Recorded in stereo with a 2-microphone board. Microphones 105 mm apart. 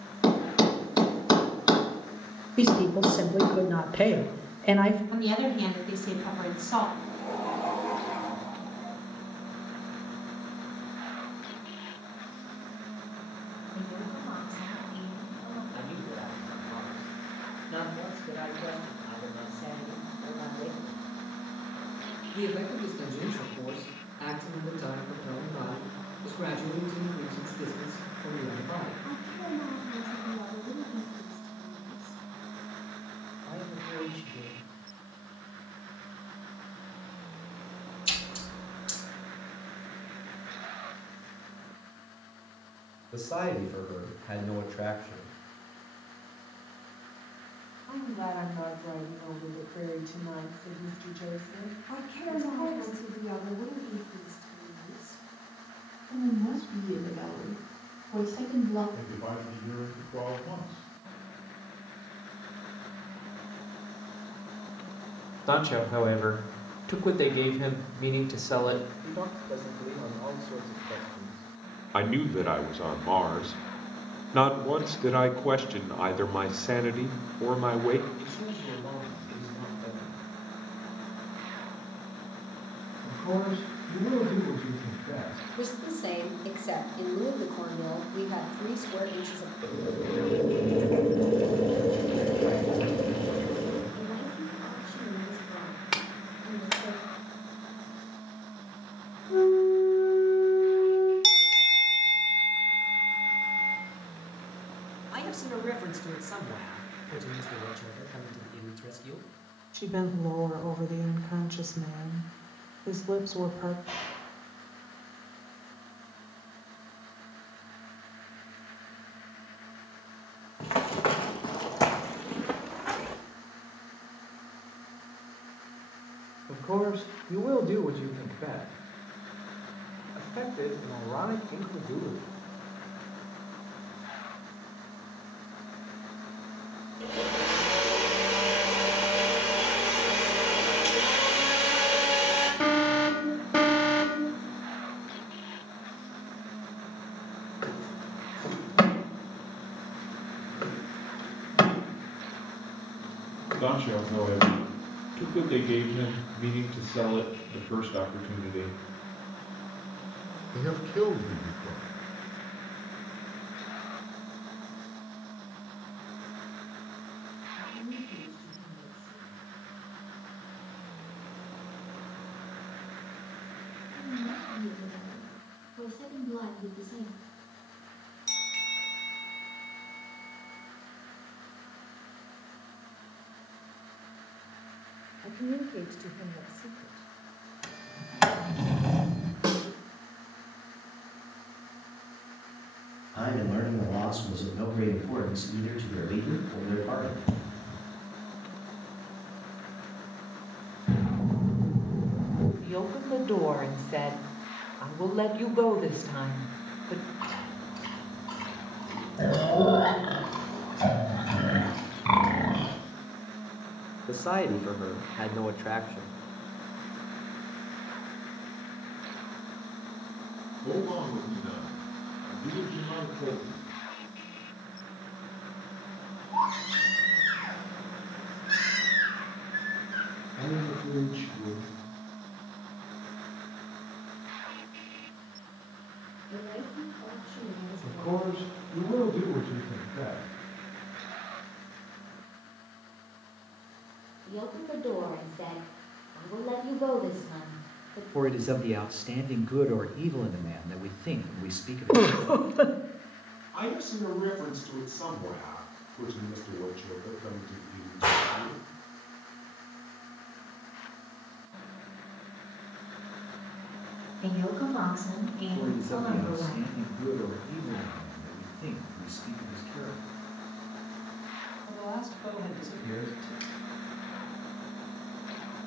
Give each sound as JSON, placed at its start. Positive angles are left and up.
{"t": 0.2, "sound": "a thud", "side_deg": 40, "distance_m": 1.8}
{"t": 2.6, "sound": "a woman speaking", "side_deg": 10, "distance_m": 1.2}
{"t": 5.1, "sound": "a woman speaking", "side_deg": 50, "distance_m": 3.0}
{"t": 7.0, "sound": "laughter", "side_deg": 25, "distance_m": 3.5}
{"t": 13.7, "sound": "a woman speaking", "side_deg": 50, "distance_m": 2.0}
{"t": 15.7, "sound": "a man speaking", "side_deg": 80, "distance_m": 4.5}
{"t": 22.3, "sound": "a man speaking", "side_deg": 70, "distance_m": 4.5}
{"t": 29.0, "sound": "a woman speaking", "side_deg": 35, "distance_m": 4.5}
{"t": 33.5, "sound": "a man speaking", "side_deg": -10, "distance_m": 1.8}
{"t": 38.1, "sound": "a splash", "side_deg": 60, "distance_m": 2.0}
{"t": 43.1, "sound": "a man speaking", "side_deg": 40, "distance_m": 2.5}
{"t": 47.9, "sound": "a woman speaking", "side_deg": 60, "distance_m": 2.5}
{"t": 51.9, "sound": "a woman speaking", "side_deg": 70, "distance_m": 2.5}
{"t": 56.1, "sound": "a woman speaking", "side_deg": 30, "distance_m": 2.5}
{"t": 58.9, "sound": "a man speaking", "side_deg": 55, "distance_m": 2.0}
{"t": 65.5, "sound": "a man speaking", "side_deg": 35, "distance_m": 1.1}
{"t": 69.0, "sound": "a man speaking", "side_deg": -35, "distance_m": 1.1}
{"t": 71.9, "sound": "a man speaking", "side_deg": -5, "distance_m": 0.8}
{"t": 78.2, "sound": "a man speaking", "side_deg": 80, "distance_m": 6.0}
{"t": 83.0, "sound": "a man speaking", "side_deg": 50, "distance_m": 4.0}
{"t": 85.6, "sound": "a woman speaking", "side_deg": 55, "distance_m": 1.8}
{"t": 89.6, "sound": "boiling", "side_deg": 50, "distance_m": 3.0}
{"t": 93.9, "sound": "a woman speaking", "side_deg": 40, "distance_m": 3.0}
{"t": 95.9, "sound": "a clap", "side_deg": 0, "distance_m": 1.1}
{"t": 99.3, "sound": "a flute", "side_deg": 65, "distance_m": 3.0}
{"t": 101.2, "sound": "a bell", "side_deg": -55, "distance_m": 1.3}
{"t": 105.1, "sound": "a man speaking", "side_deg": -5, "distance_m": 1.4}
{"t": 109.7, "sound": "a woman speaking", "side_deg": -25, "distance_m": 0.9}
{"t": 113.8, "sound": "a gunshot", "side_deg": 80, "distance_m": 5.5}
{"t": 120.6, "sound": "running footsteps", "side_deg": 70, "distance_m": 1.5}
{"t": 126.5, "sound": "a man speaking", "side_deg": -25, "distance_m": 1.0}
{"t": 130.2, "sound": "a man speaking", "side_deg": 35, "distance_m": 1.3}
{"t": 137.0, "sound": "a blender", "side_deg": 80, "distance_m": 6.0}
{"t": 142.6, "sound": "an alarm", "side_deg": 10, "distance_m": 1.9}
{"t": 147.6, "sound": "a drawer", "side_deg": 40, "distance_m": 1.2}
{"t": 153.6, "sound": "a man speaking", "side_deg": 70, "distance_m": 5.0}
{"t": 160.5, "sound": "a man speaking", "side_deg": -5, "distance_m": 1.6}
{"t": 167.5, "sound": "a woman speaking", "side_deg": 55, "distance_m": 4.0}
{"t": 173.9, "sound": "a woman speaking", "side_deg": 50, "distance_m": 4.0}
{"t": 178.3, "sound": "a bell", "side_deg": 35, "distance_m": 2.0}
{"t": 185.2, "sound": "a woman speaking", "side_deg": -25, "distance_m": 0.9}
{"t": 187.6, "sound": "a sliding door", "side_deg": -5, "distance_m": 1.0}
{"t": 189.4, "sound": "a snare drum", "side_deg": -40, "distance_m": 1.0}
{"t": 193.1, "sound": "a man speaking", "side_deg": 35, "distance_m": 3.0}
{"t": 197.3, "sound": "an explosion", "side_deg": 80, "distance_m": 0.7}
{"t": 200.9, "sound": "breathing", "side_deg": 5, "distance_m": 0.9}
{"t": 202.6, "sound": "a woman speaking", "side_deg": 15, "distance_m": 1.2}
{"t": 207.2, "sound": "chewing", "side_deg": 40, "distance_m": 2.0}
{"t": 214.1, "sound": "a man speaking", "side_deg": 15, "distance_m": 0.7}
{"t": 220.6, "sound": "a man speaking", "side_deg": 75, "distance_m": 4.0}
{"t": 226.3, "sound": "a baby crying", "side_deg": 55, "distance_m": 4.5}
{"t": 230.4, "sound": "a man speaking", "side_deg": 70, "distance_m": 4.0}
{"t": 236.3, "sound": "a woman speaking", "side_deg": 60, "distance_m": 5.0}
{"t": 237.8, "sound": "a man speaking", "side_deg": 60, "distance_m": 2.5}
{"t": 244.3, "sound": "a woman speaking", "side_deg": 50, "distance_m": 1.8}
{"t": 248.1, "sound": "a man speaking", "side_deg": -15, "distance_m": 1.0}
{"t": 251.9, "sound": "a giggle", "side_deg": 15, "distance_m": 0.7}
{"t": 253.5, "sound": "a man speaking", "side_deg": 60, "distance_m": 4.0}
{"t": 258.0, "sound": "a gunshot", "side_deg": 55, "distance_m": 5.5}
{"t": 264.2, "sound": "a woman speaking", "side_deg": 75, "distance_m": 4.5}
{"t": 265.5, "sound": "a man speaking", "side_deg": 75, "distance_m": 4.5}
{"t": 271.7, "sound": "a man speaking", "side_deg": 45, "distance_m": 2.5}
{"t": 273.4, "sound": "a finger snap", "side_deg": 60, "distance_m": 4.0}